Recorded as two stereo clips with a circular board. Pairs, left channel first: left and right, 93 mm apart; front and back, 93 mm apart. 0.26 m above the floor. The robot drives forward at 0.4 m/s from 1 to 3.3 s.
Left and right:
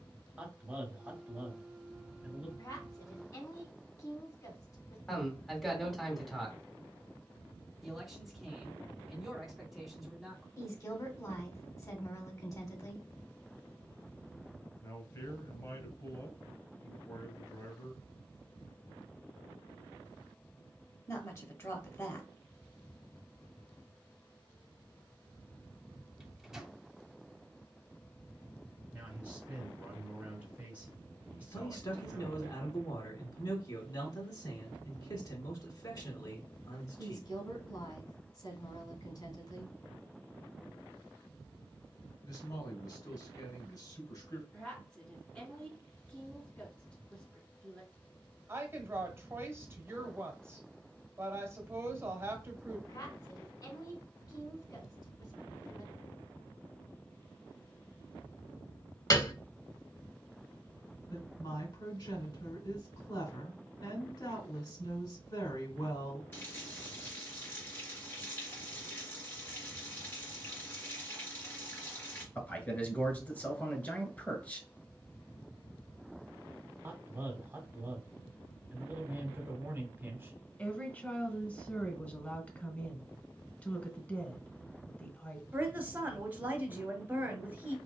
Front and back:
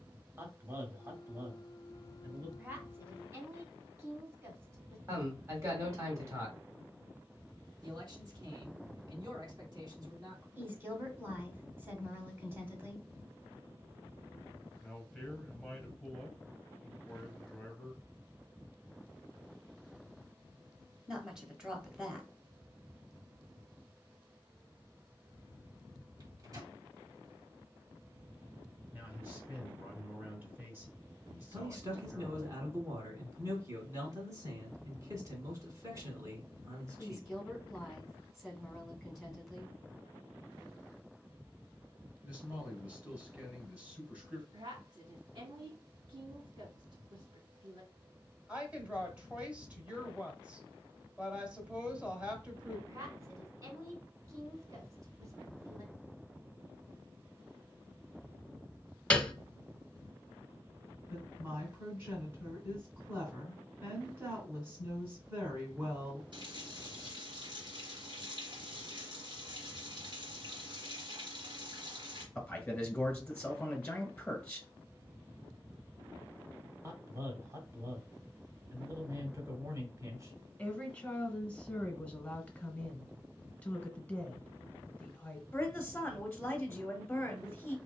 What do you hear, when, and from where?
0.4 s a man speaking: 150° right, 1.4 m; by 2.5 s 165° right, 1.7 m
2.6 s a woman speaking: 120° left, 1.6 m; by 5.0 s 130° left, 1.7 m
5.1 s a man speaking: 175° left, 1.6 m
7.8 s a man speaking: straight behind, 2.5 m
10.6 s a woman speaking: 125° left, 1.5 m
14.8 s a man speaking: 90° left, 1.4 m
21.1 s a woman speaking: 105° left, 1.3 m
26.2 s a microwave: 170° right, 1.2 m
28.9 s a man speaking: 140° right, 1.5 m
31.5 s a man speaking: 130° left, 2 m
37.0 s a woman speaking: 85° left, 2 m
42.2 s a man speaking: 110° left, 2.0 m
44.5 s a woman speaking: 160° left, 1.9 m
48.5 s a woman speaking: 115° right, 1.5 m
52.9 s a woman speaking: 130° left, 3 m
59.1 s a piano: 70° left, 0.8 m
61.1 s a woman speaking: 115° left, 2.5 m
66.3 s a running tap: 155° left, 1.9 m
72.3 s a man speaking: 50° left, 1.5 m
76.8 s a man speaking: 145° right, 1.6 m
80.6 s a woman speaking: 45° left, 1.1 m
85.5 s a woman speaking: 60° right, 1.4 m